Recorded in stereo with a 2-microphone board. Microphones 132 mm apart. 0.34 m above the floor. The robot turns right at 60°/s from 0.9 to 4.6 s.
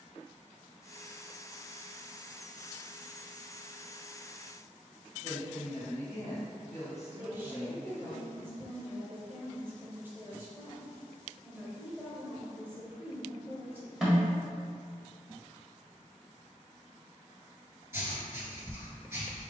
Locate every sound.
5.2 s a woman speaking: 25° left (ahead or behind), 1.9 m
7.1 s a woman speaking: 15° right (ahead or behind), 1.2 m
14.0 s a snare drum: 5° right (ahead or behind), 1.3 m
17.9 s writing: 20° right (ahead or behind), 1.1 m